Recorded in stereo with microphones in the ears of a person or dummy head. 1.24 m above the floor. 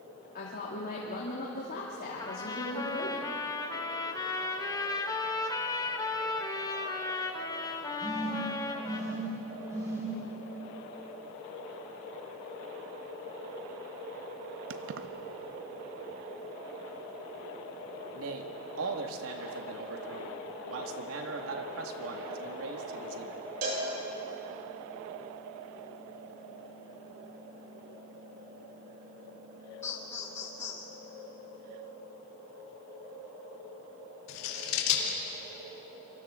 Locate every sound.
0.3 s a woman speaking: 50° left (ahead or behind), 2.5 m
2.2 s a trumpet: 20° left (ahead or behind), 1.5 m
8.0 s a phone buzzing: 20° right (ahead or behind), 9.5 m
14.7 s keys jangling: 70° right (ahead or behind), 0.9 m
18.1 s a man speaking: 80° right, 1.9 m
23.6 s a cowbell: 45° right (ahead or behind), 7 m
29.8 s laughter: 15° left (ahead or behind), 3 m
34.3 s scissors: 85° left, 3 m